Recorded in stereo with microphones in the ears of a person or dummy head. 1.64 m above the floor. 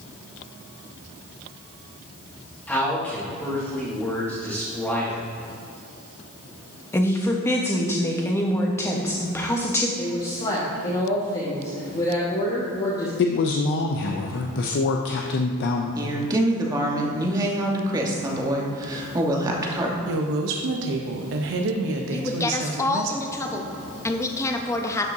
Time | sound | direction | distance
2.7 | a man speaking | 10° left (ahead or behind) | 1.7 m
6.9 | a woman speaking | 15° left (ahead or behind) | 1.0 m
10.0 | a woman speaking | 25° left (ahead or behind) | 1.4 m
13.2 | a man speaking | 55° left (ahead or behind) | 0.5 m
15.9 | a woman speaking | 20° right (ahead or behind) | 1.1 m
20.1 | a woman speaking | 70° right (ahead or behind) | 0.7 m
22.1 | a woman speaking | 15° left (ahead or behind) | 0.5 m